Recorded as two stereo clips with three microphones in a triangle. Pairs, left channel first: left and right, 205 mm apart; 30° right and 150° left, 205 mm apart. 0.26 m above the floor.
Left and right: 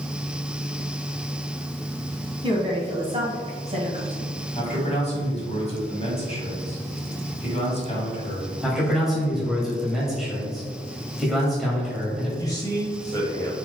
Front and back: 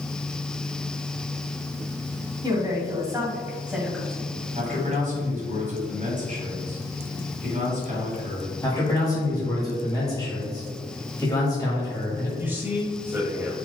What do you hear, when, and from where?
2.4 s a woman speaking: 150° right, 1.8 m; by 4.3 s 110° right, 1.3 m
4.5 s a man speaking: 130° left, 1.7 m
8.6 s a man speaking: 5° right, 1.4 m
12.4 s a man speaking: 95° left, 0.9 m